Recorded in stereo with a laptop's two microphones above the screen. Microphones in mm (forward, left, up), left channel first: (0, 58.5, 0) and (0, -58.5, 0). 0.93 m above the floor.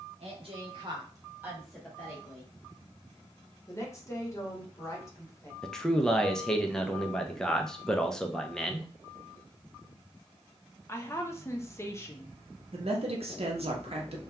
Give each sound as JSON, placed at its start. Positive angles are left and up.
{"t": 0.2, "sound": "a woman speaking", "side_deg": -55, "distance_m": 1.5}
{"t": 3.7, "sound": "a woman speaking", "side_deg": 25, "distance_m": 0.9}
{"t": 5.6, "sound": "a man speaking", "side_deg": 5, "distance_m": 0.5}
{"t": 10.9, "sound": "a woman speaking", "side_deg": 25, "distance_m": 0.6}
{"t": 12.7, "sound": "a man speaking", "side_deg": -60, "distance_m": 0.8}